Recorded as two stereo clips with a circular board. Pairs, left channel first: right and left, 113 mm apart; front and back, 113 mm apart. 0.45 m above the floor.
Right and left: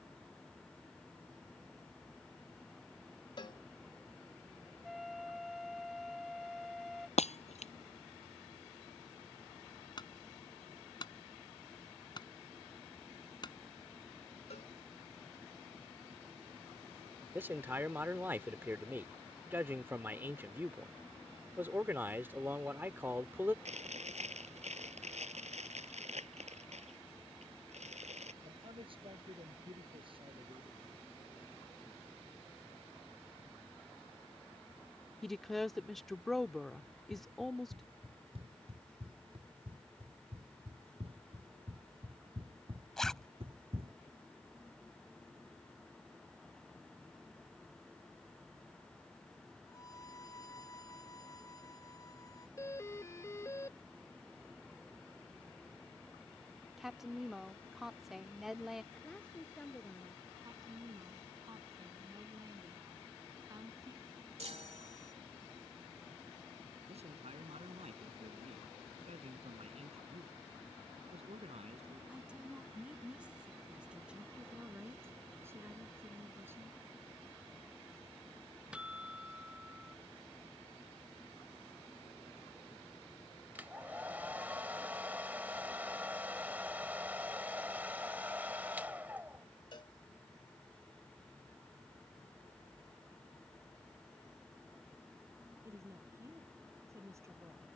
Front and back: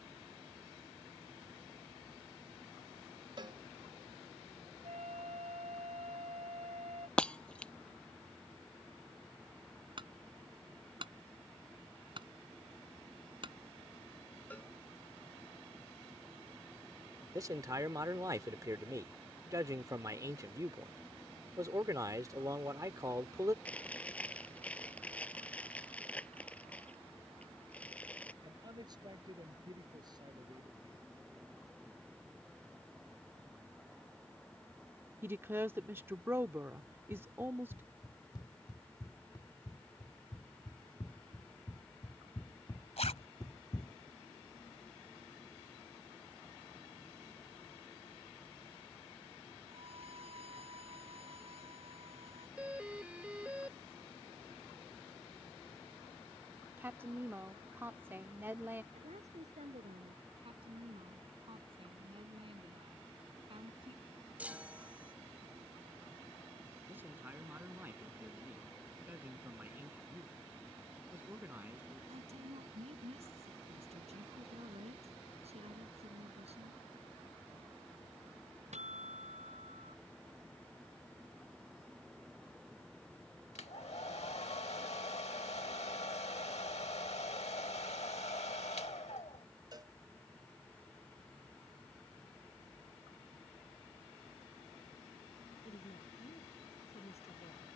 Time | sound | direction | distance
3.4 | a cowbell | 135° right | ?
4.8 | a flute | straight behind | ?
7.2 | breaking glass | 80° right | ?
10.0 | a clunk | 140° right | ?
14.5 | a cowbell | 75° right | ?
17.4 | a man speaking | 150° left | ?
23.6 | chewing | 80° left | ?
28.4 | a man speaking | 130° left | ?
35.2 | a woman speaking | 175° right | ?
36.8 | running footsteps | 55° left | ?
43.0 | a zipper | 5° right | ?
49.7 | a violin | 150° right | ?
52.6 | a doorbell | 115° right | ?
56.8 | a woman speaking | 170° left | ?
58.9 | a woman speaking | 170° right | ?
60.4 | a woman speaking | 145° left | ?
64.4 | a chime | 105° left | ?
66.9 | a man speaking | 110° left | ?
72.1 | a woman speaking | 170° left | ?
74.3 | a woman speaking | 160° left | ?
78.7 | a buzzer | 170° left | ?
83.5 | a hair dryer | 15° left | ?
89.7 | a cowbell | 130° right | ?
95.6 | a woman speaking | 25° left | ?